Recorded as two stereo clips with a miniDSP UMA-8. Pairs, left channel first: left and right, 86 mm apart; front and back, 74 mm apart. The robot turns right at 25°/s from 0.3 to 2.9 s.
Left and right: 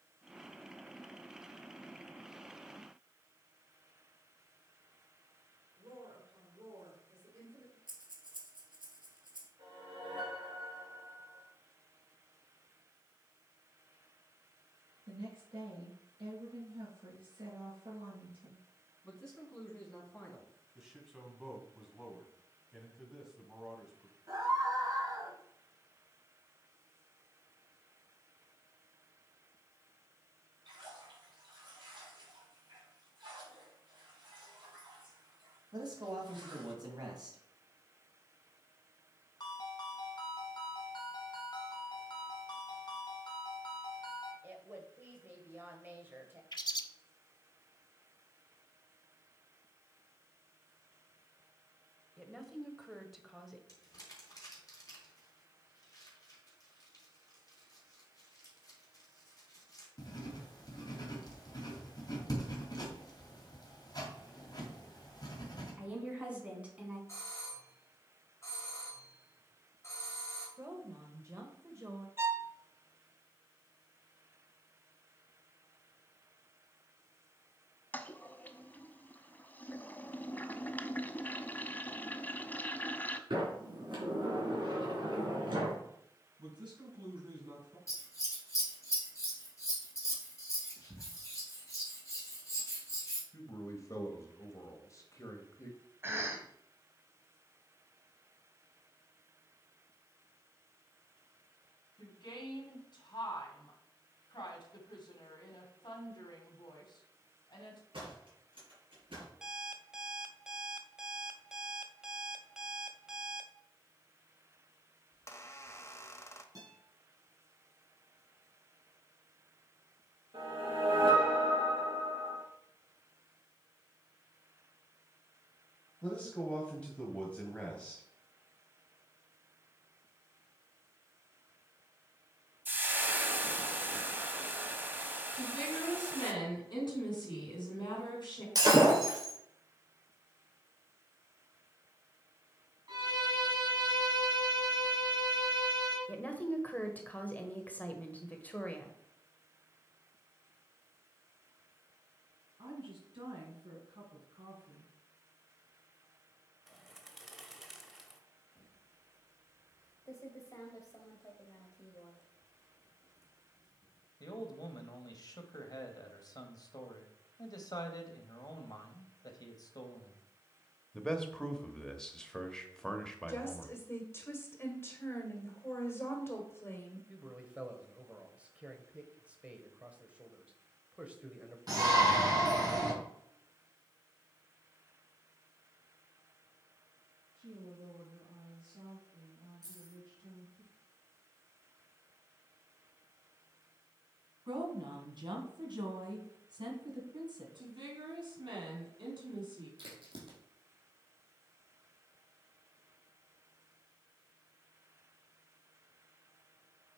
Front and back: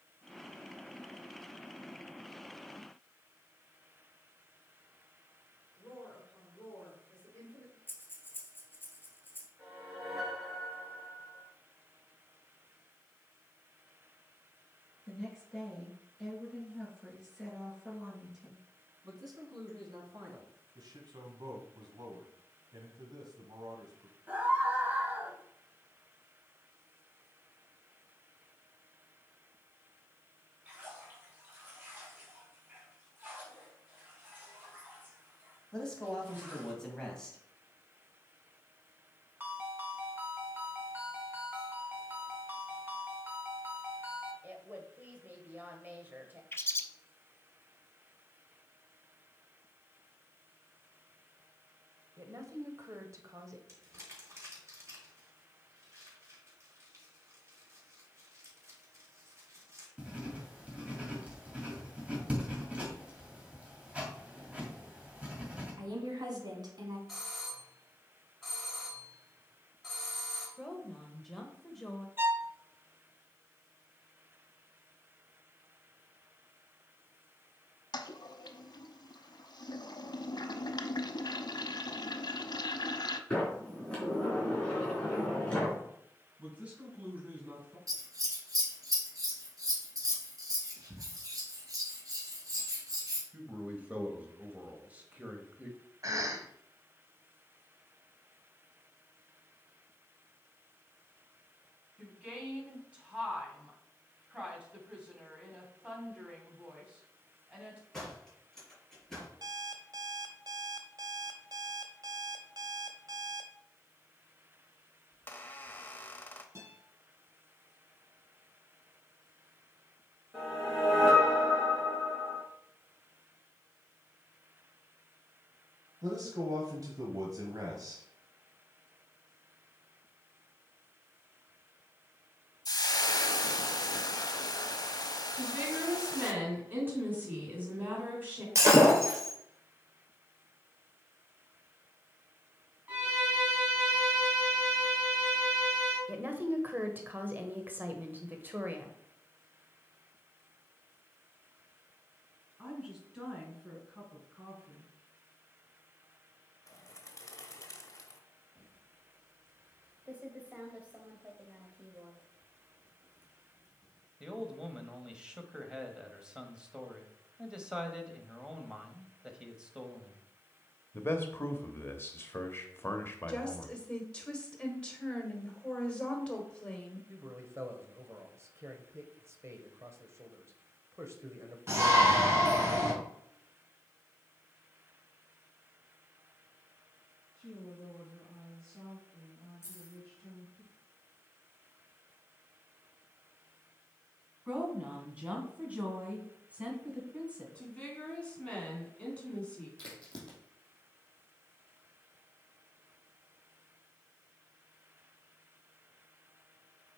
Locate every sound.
5.8 s a woman speaking: 70° right, 4.5 m
7.9 s breathing: 65° right, 1.8 m
9.6 s a whoosh: 95° right, 4 m
15.1 s a woman speaking: 95° right, 5 m
19.0 s a man speaking: 170° left, 3.5 m
20.8 s a man speaking: 175° right, 1.7 m
24.3 s a scream: 120° right, 2.5 m
30.6 s a splash: 110° right, 3.5 m
35.7 s a man speaking: 80° right, 1.9 m
39.4 s a ringtone: 115° left, 2 m
44.4 s a woman speaking: 135° right, 1.7 m
46.5 s a bird: 55° left, 0.7 m
52.2 s a woman speaking: 175° right, 1.3 m
53.7 s crumpling: 135° left, 3 m
60.0 s writing: 110° left, 2 m
65.8 s a woman speaking: 165° right, 3 m
67.1 s a doorbell: 85° left, 2.5 m
70.6 s a woman speaking: 85° right, 1.2 m
72.2 s a violin: 135° right, 0.5 m
77.9 s a toilet flushing: 20° left, 0.6 m
83.3 s a sliding door: 75° right, 4 m
86.4 s a man speaking: 110° right, 5 m
87.9 s scissors: 145° left, 2.5 m
93.3 s a man speaking: 120° left, 1.8 m
96.0 s a cough: 150° right, 1.8 m
102.0 s a woman speaking: 105° left, 2.5 m
107.9 s a door slam: 85° right, 5 m
109.4 s an alarm clock: 170° right, 0.9 m
115.1 s a squeak: 50° left, 0.8 m
116.5 s a guitar: 130° right, 2.5 m
120.3 s a whoosh: 100° right, 4.5 m
126.0 s a man speaking: 165° left, 1.6 m
132.7 s frying: 25° right, 0.8 m
135.3 s a woman speaking: 115° left, 3 m
138.6 s breaking glass: 130° right, 3.5 m
142.9 s a violin: 115° right, 3 m
146.1 s a woman speaking: 145° left, 1.0 m
152.6 s a woman speaking: 100° right, 3.5 m
156.7 s a bird: 5° right, 1.0 m
158.6 s typing on a keyboard: 120° left, 1.5 m
164.2 s a man speaking: 105° left, 1.3 m
170.9 s a man speaking: 15° left, 0.9 m
173.3 s a woman speaking: 65° left, 1.6 m
177.1 s a man speaking: 155° right, 1.2 m
181.7 s a shout: 130° right, 3.5 m
187.3 s a woman speaking: 85° right, 4 m
189.6 s keys jangling: 55° right, 4 m
194.5 s a woman speaking: 110° right, 2.5 m
197.6 s a woman speaking: 75° right, 3.5 m
199.8 s a crack: 75° right, 3.5 m